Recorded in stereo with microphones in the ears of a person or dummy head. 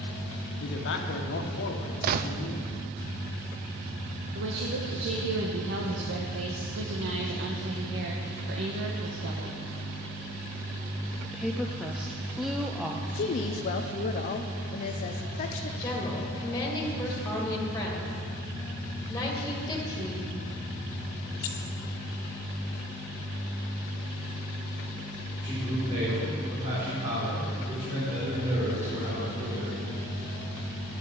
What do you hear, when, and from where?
0.6 s a man speaking: 75° left (ahead or behind), 1.4 m
2.0 s a gunshot: 55° right (ahead or behind), 0.6 m
4.3 s a woman speaking: 70° right (ahead or behind), 1.3 m
11.2 s a woman speaking: centre (ahead or behind), 0.6 m
13.2 s a woman speaking: 45° left (ahead or behind), 0.7 m
15.8 s a woman speaking: 15° left (ahead or behind), 2.5 m
21.4 s keys jangling: 20° left (ahead or behind), 0.6 m
25.4 s a man speaking: 35° right (ahead or behind), 4.5 m